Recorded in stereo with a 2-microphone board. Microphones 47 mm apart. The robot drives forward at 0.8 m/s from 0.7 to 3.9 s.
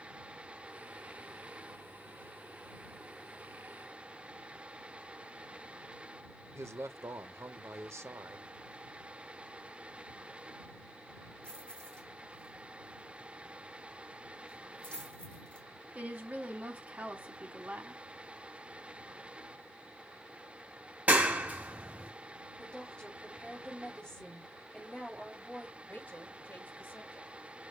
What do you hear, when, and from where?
6.5 s a man speaking: 70° right (ahead or behind), 0.5 m
11.4 s keys jangling: 20° left (ahead or behind), 2 m
15.9 s a woman speaking: 35° right (ahead or behind), 1.2 m
21.1 s a clap: 30° right (ahead or behind), 0.9 m
22.6 s a woman speaking: 15° left (ahead or behind), 4 m
25.8 s a woman speaking: 45° left (ahead or behind), 1.3 m